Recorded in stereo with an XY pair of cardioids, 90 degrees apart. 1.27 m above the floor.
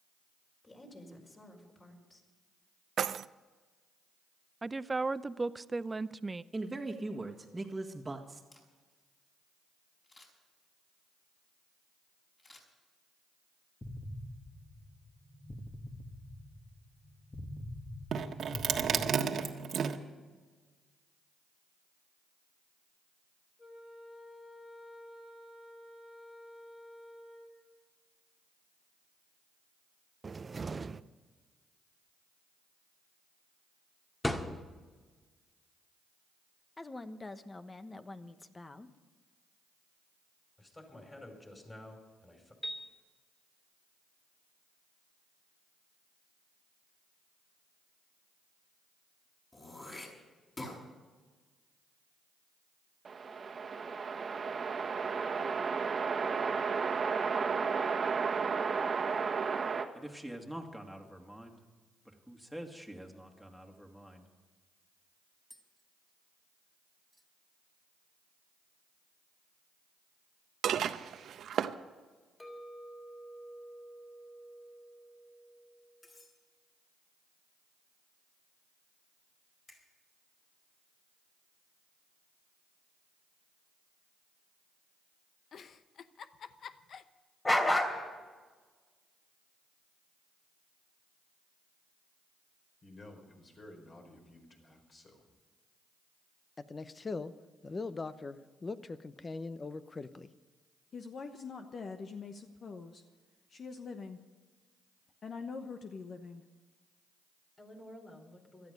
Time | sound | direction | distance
0.6 | a woman speaking | 30° left | 5 m
3.0 | keys jangling | 60° right | 0.5 m
4.6 | a woman speaking | 20° right | 0.6 m
6.5 | a man speaking | 10° right | 1.8 m
8.5 | a camera shutter | 30° left | 5.5 m
13.8 | an explosion | 25° left | 2 m
18.1 | dripping | 60° right | 1.4 m
23.6 | a flute | 30° left | 2.5 m
30.2 | a cupboard door | 30° right | 0.6 m
34.2 | a thud | 20° left | 1.7 m
36.8 | a woman speaking | 25° left | 1.2 m
40.6 | a man speaking | 20° left | 5.5 m
42.6 | a piano | 15° left | 4 m
49.5 | throat clearing | 30° left | 6 m
53.0 | a whoosh | 40° right | 1.4 m
60.0 | a man speaking | 5° left | 2.5 m
65.5 | tapping | 5° left | 3 m
70.6 | dishes clattering | 70° right | 0.8 m
72.4 | a clink | 20° left | 4.5 m
76.0 | cutlery clinking | 40° left | 9.5 m
79.7 | a finger snap | 55° left | 4.5 m
85.5 | a giggle | 60° left | 0.8 m
87.5 | a dog barking | 25° left | 3 m
92.8 | a man speaking | 45° left | 5 m
96.6 | a man speaking | 30° left | 0.8 m
100.9 | a woman speaking | 50° left | 1.1 m
107.6 | a woman speaking | 40° left | 3.5 m